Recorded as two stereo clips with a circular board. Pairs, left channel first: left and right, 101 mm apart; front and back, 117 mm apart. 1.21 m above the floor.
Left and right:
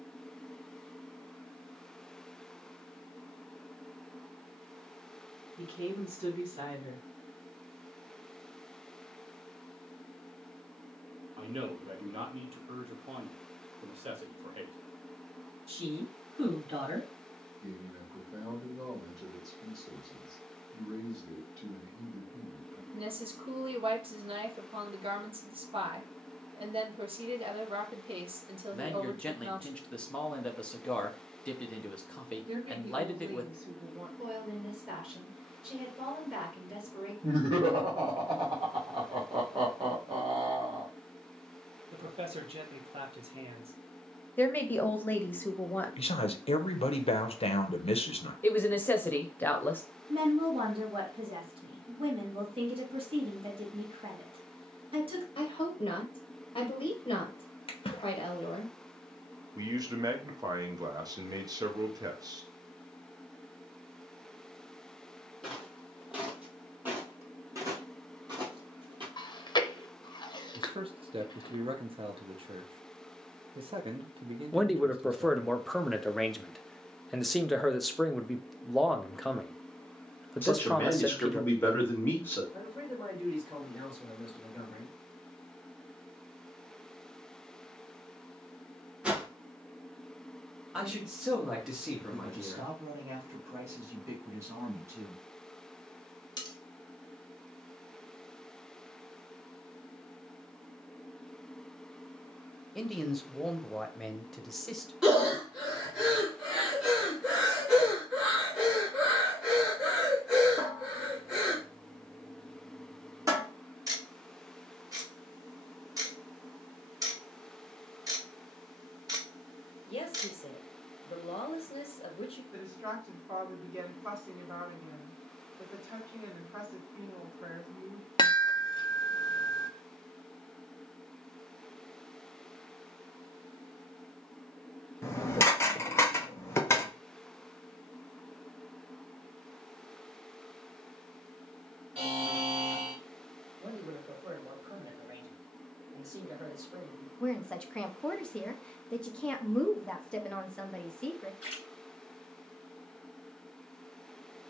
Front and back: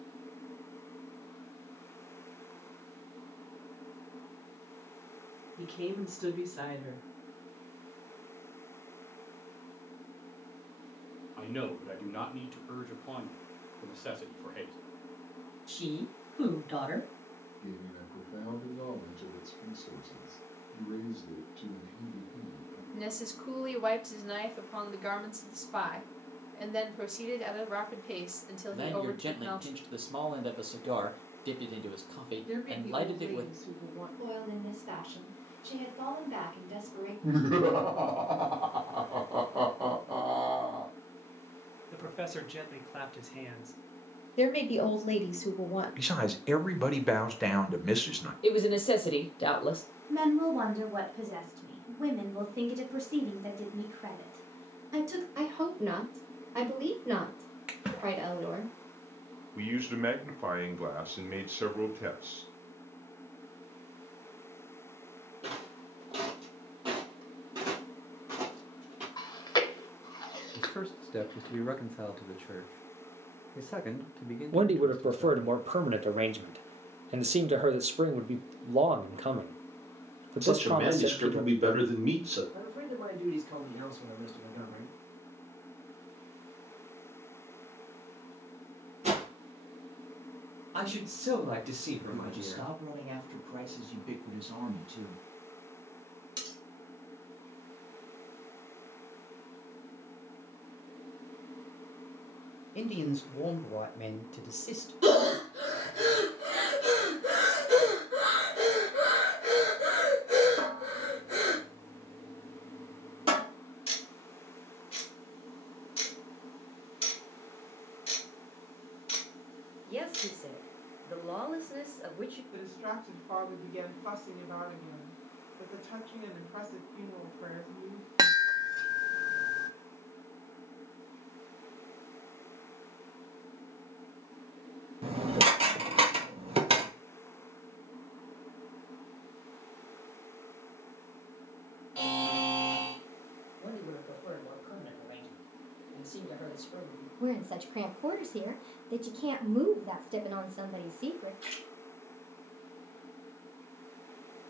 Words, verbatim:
He came and stood beside her. I know that I do not need to urge upon you the necessity for hate. She? Who, daughter? Gaining a profound knowledge of its resources, he raised it to an eager hand. Nessus coolly wiped his knife upon the garments of the spy, and then proceeded at a rapid pace until then he overtook gently Nelson. Pinched the small end of a cigar, dipped it into his coffee, and lighted it with... Foiled in this fashion, she had fallen back in desperation. The professor gently clapped his hands. There may be old ladies who will want... Besides, everybody bows down to Missus Knight. It was a necessity, doubtless. Men will wonder what possessed me. Women will think it a proceeding that did me credit. I took... I hope not. I believe not, cried Eleanor. We used a magnifying glass and made several tests. His first step was to be reconciled to the church. His second, to begin... Wendy would have preferred a more permanent arrangement, and it seemed to her that spring would be long in coming. But such a manuscript would be better than meat, sir. I'm afraid that my duties call me elsewhere, Mister Montgomery. I should so like to see her, my dear. Stop running after Price's ubiquitous army, too. Indians warned white men to desist. Yes, he said, the lawlessness of which you... The distracted father began fussing about again, but the touching and impressive funeral prayers moved... Wendy would have preferred a more permanent arrangement, and it seemed to her that spring would be... We're in such cramped quarters here that you can't move without stepping on somebody's secret.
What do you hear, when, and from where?
5.6 s a woman speaking: 110° right, 2 m
11.4 s a man speaking: 85° right, 1.1 m
15.7 s a woman speaking: 95° right, 2.0 m
17.6 s a man speaking: 35° right, 1.0 m
22.9 s a woman speaking: 95° right, 0.9 m
28.7 s a man speaking: 165° left, 0.7 m
32.5 s a woman speaking: 95° right, 1.2 m
34.2 s a woman speaking: straight behind, 2 m
37.2 s laughter: 130° right, 1.2 m
41.9 s a man speaking: 90° right, 0.9 m
44.4 s a woman speaking: 20° left, 0.7 m
46.0 s a man speaking: 90° left, 0.7 m
48.4 s a woman speaking: 20° left, 0.7 m
50.1 s a woman speaking: 115° right, 1.6 m
55.4 s a woman speaking: 115° left, 1.4 m
57.7 s a splash: 100° left, 0.8 m
59.5 s a man speaking: 115° right, 0.7 m
65.4 s footsteps: 175° left, 2.5 m; by 69.1 s 105° right, 2 m
69.2 s chewing: 50° left, 0.6 m
70.5 s a man speaking: 80° right, 0.7 m
74.5 s a man speaking: straight behind, 0.5 m
80.4 s a man speaking: 160° left, 1.3 m
82.5 s a man speaking: 175° left, 1.7 m
89.0 s a whoosh: 170° right, 1.2 m
90.7 s a man speaking: 175° right, 1.7 m
92.1 s a man speaking: 150° right, 1.1 m
96.4 s cutlery clinking: 135° left, 1.1 m
102.8 s a man speaking: straight ahead, 0.7 m
105.0 s breathing: 175° right, 1.7 m
110.6 s a cupboard door: 145° right, 1.4 m
113.9 s ticking: 35° right, 1.1 m
119.9 s a woman speaking: 105° left, 1.0 m
122.5 s a woman speaking: 145° right, 1.6 m
128.2 s a chime: 125° left, 0.5 m
135.0 s dishes clattering: 150° left, 0.5 m
141.9 s a buzzer: 80° right, 1.3 m
143.6 s a man speaking: 35° right, 1.3 m
147.2 s a woman speaking: 165° left, 0.6 m
151.4 s a splash: 170° left, 2.0 m